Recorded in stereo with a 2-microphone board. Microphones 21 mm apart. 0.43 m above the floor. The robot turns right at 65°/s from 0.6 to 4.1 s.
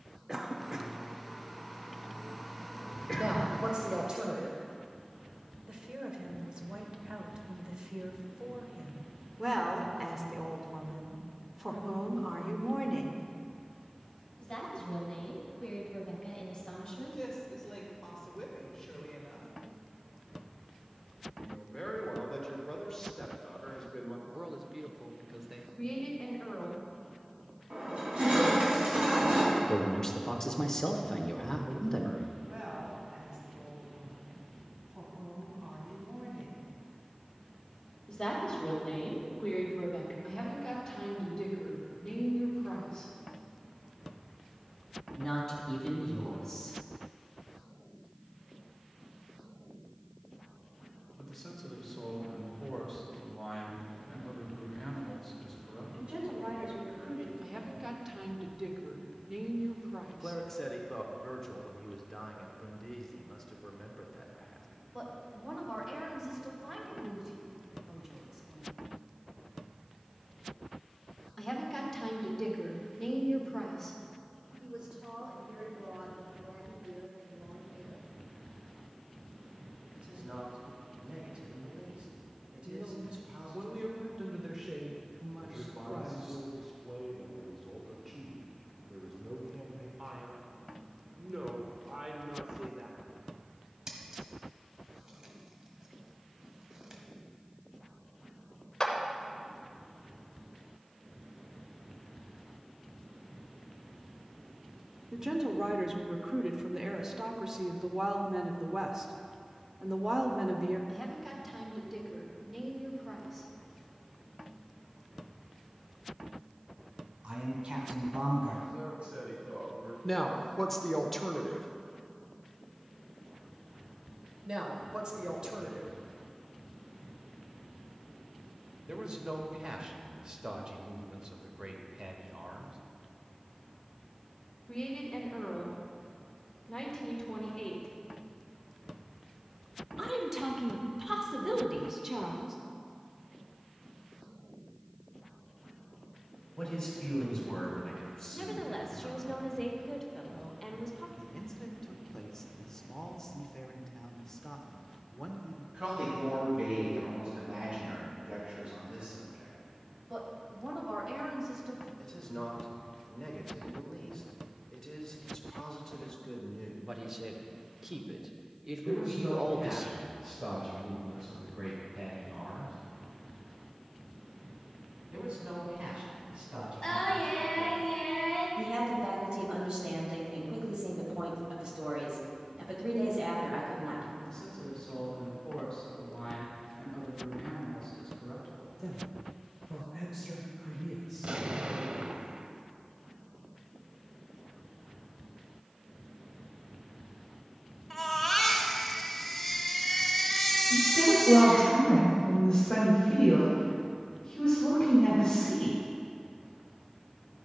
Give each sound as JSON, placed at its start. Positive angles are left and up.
{"t": 0.3, "sound": "a cough", "side_deg": -20, "distance_m": 0.8}
{"t": 3.2, "sound": "a woman speaking", "azimuth_deg": -120, "distance_m": 1.6}
{"t": 5.7, "sound": "a woman speaking", "side_deg": -50, "distance_m": 1.2}
{"t": 9.4, "sound": "a woman speaking", "side_deg": -15, "distance_m": 1.1}
{"t": 14.4, "sound": "a woman speaking", "side_deg": 45, "distance_m": 2.0}
{"t": 17.1, "sound": "a woman speaking", "side_deg": 20, "distance_m": 1.7}
{"t": 21.4, "sound": "a man speaking", "side_deg": 25, "distance_m": 1.2}
{"t": 24.3, "sound": "a man speaking", "side_deg": -10, "distance_m": 0.8}
{"t": 25.8, "sound": "a woman speaking", "side_deg": 30, "distance_m": 2.0}
{"t": 27.7, "sound": "crushing", "side_deg": -60, "distance_m": 3.5}
{"t": 29.5, "sound": "a man speaking", "side_deg": 30, "distance_m": 0.9}
{"t": 32.5, "sound": "a woman speaking", "side_deg": -50, "distance_m": 2.5}
{"t": 38.1, "sound": "a woman speaking", "side_deg": 35, "distance_m": 1.5}
{"t": 40.2, "sound": "a woman speaking", "side_deg": 15, "distance_m": 1.9}
{"t": 45.2, "sound": "a woman speaking", "side_deg": 10, "distance_m": 2.5}
{"t": 51.2, "sound": "a man speaking", "side_deg": 5, "distance_m": 1.8}
{"t": 56.0, "sound": "a woman speaking", "side_deg": -70, "distance_m": 2.5}
{"t": 57.4, "sound": "a woman speaking", "side_deg": -20, "distance_m": 1.0}
{"t": 60.2, "sound": "a man speaking", "side_deg": 20, "distance_m": 0.9}
{"t": 64.9, "sound": "a woman speaking", "side_deg": -15, "distance_m": 1.6}
{"t": 71.4, "sound": "a woman speaking", "side_deg": 20, "distance_m": 1.4}
{"t": 74.6, "sound": "a woman speaking", "side_deg": -50, "distance_m": 2.0}
{"t": 79.9, "sound": "a man speaking", "side_deg": -65, "distance_m": 3.0}
{"t": 82.6, "sound": "a man speaking", "side_deg": -25, "distance_m": 0.9}
{"t": 85.4, "sound": "a man speaking", "side_deg": -5, "distance_m": 1.5}
{"t": 90.0, "sound": "a man speaking", "side_deg": -35, "distance_m": 1.0}
{"t": 93.9, "sound": "scissors", "side_deg": -35, "distance_m": 1.2}
{"t": 98.8, "sound": "a clap", "side_deg": 30, "distance_m": 1.0}
{"t": 105.1, "sound": "a woman speaking", "side_deg": -25, "distance_m": 0.8}
{"t": 110.9, "sound": "a woman speaking", "side_deg": -5, "distance_m": 1.3}
{"t": 117.2, "sound": "a man speaking", "side_deg": -65, "distance_m": 2.5}
{"t": 118.7, "sound": "a man speaking", "side_deg": -80, "distance_m": 4.0}
{"t": 120.0, "sound": "a woman speaking", "side_deg": 15, "distance_m": 0.9}
{"t": 124.5, "sound": "a woman speaking", "side_deg": -50, "distance_m": 1.4}
{"t": 128.9, "sound": "a man speaking", "side_deg": -40, "distance_m": 1.1}
{"t": 134.7, "sound": "a woman speaking", "side_deg": 25, "distance_m": 1.2}
{"t": 140.0, "sound": "a woman speaking", "side_deg": -20, "distance_m": 1.0}
{"t": 146.6, "sound": "a man speaking", "side_deg": 25, "distance_m": 3.0}
{"t": 148.3, "sound": "a woman speaking", "side_deg": 10, "distance_m": 1.1}
{"t": 151.2, "sound": "a man speaking", "side_deg": 25, "distance_m": 0.9}
{"t": 155.7, "sound": "a man speaking", "side_deg": -55, "distance_m": 3.0}
{"t": 160.1, "sound": "a woman speaking", "side_deg": -25, "distance_m": 1.9}
{"t": 162.0, "sound": "a man speaking", "side_deg": 20, "distance_m": 1.2}
{"t": 166.9, "sound": "a man speaking", "side_deg": -20, "distance_m": 0.8}
{"t": 168.8, "sound": "a man speaking", "side_deg": -25, "distance_m": 1.9}
{"t": 175.1, "sound": "a man speaking", "side_deg": -70, "distance_m": 3.5}
{"t": 176.8, "sound": "singing", "side_deg": 25, "distance_m": 2.5}
{"t": 178.6, "sound": "a woman speaking", "side_deg": -50, "distance_m": 2.5}
{"t": 184.2, "sound": "a man speaking", "side_deg": 30, "distance_m": 1.6}
{"t": 188.8, "sound": "a man speaking", "side_deg": -10, "distance_m": 1.3}
{"t": 191.2, "sound": "an explosion", "side_deg": -65, "distance_m": 0.6}
{"t": 197.9, "sound": "a baby crying", "side_deg": 10, "distance_m": 1.4}
{"t": 200.7, "sound": "a woman speaking", "side_deg": 35, "distance_m": 2.0}